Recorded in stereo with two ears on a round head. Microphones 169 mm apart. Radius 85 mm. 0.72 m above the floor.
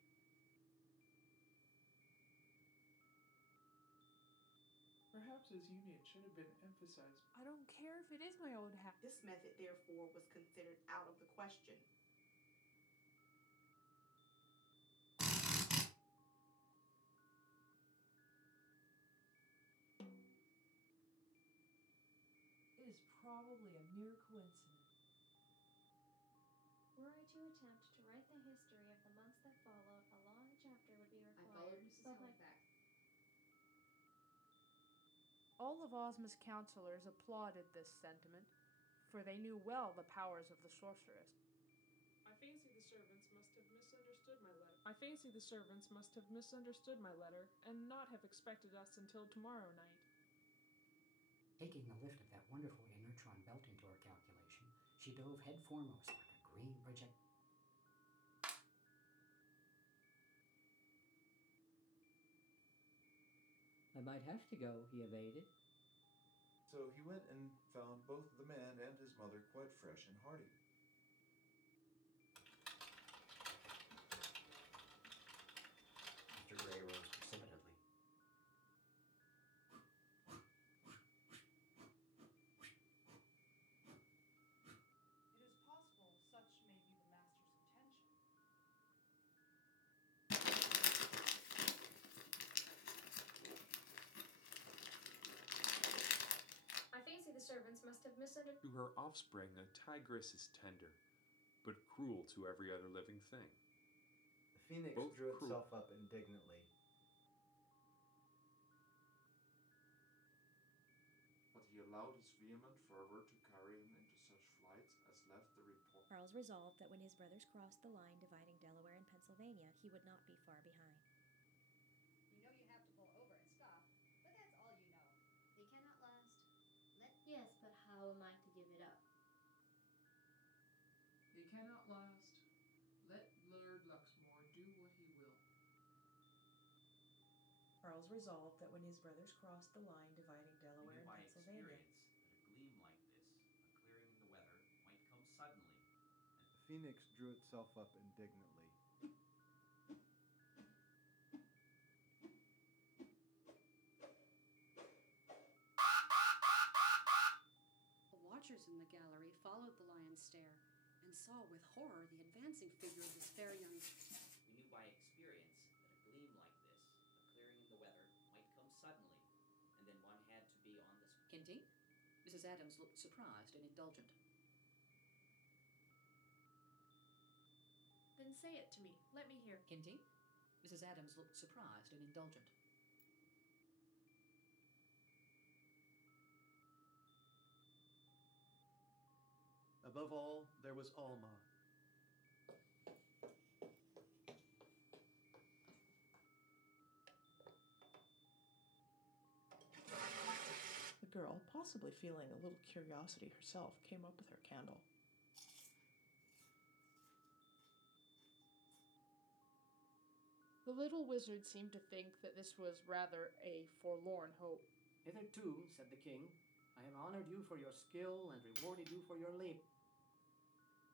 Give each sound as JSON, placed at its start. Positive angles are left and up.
{"t": 5.1, "sound": "a woman speaking", "side_deg": 35, "distance_m": 3.5}
{"t": 7.3, "sound": "a woman speaking", "side_deg": 15, "distance_m": 0.6}
{"t": 9.0, "sound": "a woman speaking", "side_deg": 5, "distance_m": 3.0}
{"t": 15.2, "sound": "a drill", "side_deg": 0, "distance_m": 2.5}
{"t": 20.0, "sound": "a snare drum", "side_deg": 30, "distance_m": 0.8}
{"t": 22.8, "sound": "a woman speaking", "side_deg": -25, "distance_m": 3.5}
{"t": 27.0, "sound": "a woman speaking", "side_deg": -20, "distance_m": 3.5}
{"t": 31.4, "sound": "a woman speaking", "side_deg": 60, "distance_m": 1.9}
{"t": 35.6, "sound": "a woman speaking", "side_deg": -15, "distance_m": 0.7}
{"t": 42.2, "sound": "a woman speaking", "side_deg": 40, "distance_m": 1.8}
{"t": 44.9, "sound": "a woman speaking", "side_deg": 20, "distance_m": 0.7}
{"t": 51.6, "sound": "a man speaking", "side_deg": -15, "distance_m": 1.8}
{"t": 56.1, "sound": "a piano", "side_deg": -20, "distance_m": 0.9}
{"t": 58.4, "sound": "a clap", "side_deg": -5, "distance_m": 0.8}
{"t": 63.9, "sound": "a man speaking", "side_deg": 30, "distance_m": 0.7}
{"t": 66.7, "sound": "a man speaking", "side_deg": -15, "distance_m": 2.5}
{"t": 72.3, "sound": "typing on a keyboard", "side_deg": 0, "distance_m": 4.5}
{"t": 76.4, "sound": "a man speaking", "side_deg": 10, "distance_m": 4.0}
{"t": 79.7, "sound": "a whoosh", "side_deg": -35, "distance_m": 3.0}
{"t": 85.3, "sound": "a woman speaking", "side_deg": 40, "distance_m": 4.0}
{"t": 90.3, "sound": "crumpling", "side_deg": 70, "distance_m": 1.3}
{"t": 96.9, "sound": "a woman speaking", "side_deg": 20, "distance_m": 3.0}
{"t": 98.6, "sound": "a man speaking", "side_deg": 25, "distance_m": 0.8}
{"t": 104.5, "sound": "a man speaking", "side_deg": 15, "distance_m": 2.5}
{"t": 111.5, "sound": "a man speaking", "side_deg": 0, "distance_m": 4.0}
{"t": 116.1, "sound": "a woman speaking", "side_deg": -40, "distance_m": 0.6}
{"t": 122.3, "sound": "a woman speaking", "side_deg": 45, "distance_m": 3.5}
{"t": 125.6, "sound": "a woman speaking", "side_deg": 60, "distance_m": 2.0}
{"t": 127.2, "sound": "a woman speaking", "side_deg": 45, "distance_m": 3.5}
{"t": 131.3, "sound": "a woman speaking", "side_deg": 80, "distance_m": 3.5}
{"t": 137.8, "sound": "a woman speaking", "side_deg": 15, "distance_m": 3.0}
{"t": 140.8, "sound": "a man speaking", "side_deg": 20, "distance_m": 4.5}
{"t": 146.5, "sound": "a man speaking", "side_deg": -15, "distance_m": 0.7}
{"t": 149.0, "sound": "a whoosh", "side_deg": 40, "distance_m": 1.4}
{"t": 155.8, "sound": "an alarm", "side_deg": -25, "distance_m": 1.8}
{"t": 158.1, "sound": "a woman speaking", "side_deg": -50, "distance_m": 1.1}
{"t": 162.8, "sound": "running footsteps", "side_deg": 55, "distance_m": 3.5}
{"t": 164.5, "sound": "a man speaking", "side_deg": 40, "distance_m": 2.5}
{"t": 171.3, "sound": "a woman speaking", "side_deg": -50, "distance_m": 1.4}
{"t": 178.2, "sound": "a woman speaking", "side_deg": 60, "distance_m": 1.5}
{"t": 179.7, "sound": "a woman speaking", "side_deg": -40, "distance_m": 1.6}
{"t": 183.0, "sound": "a ringtone", "side_deg": 75, "distance_m": 5.0}
{"t": 189.8, "sound": "a man speaking", "side_deg": 0, "distance_m": 0.9}
{"t": 192.5, "sound": "footsteps", "side_deg": -50, "distance_m": 1.3}
{"t": 197.1, "sound": "a toilet flushing", "side_deg": -45, "distance_m": 1.1}
{"t": 201.0, "sound": "a woman speaking", "side_deg": 25, "distance_m": 0.7}
{"t": 205.3, "sound": "chewing", "side_deg": 5, "distance_m": 5.0}
{"t": 210.7, "sound": "a woman speaking", "side_deg": -25, "distance_m": 0.6}
{"t": 215.1, "sound": "a man speaking", "side_deg": -5, "distance_m": 1.6}
{"t": 218.6, "sound": "a dropped coin", "side_deg": -5, "distance_m": 1.2}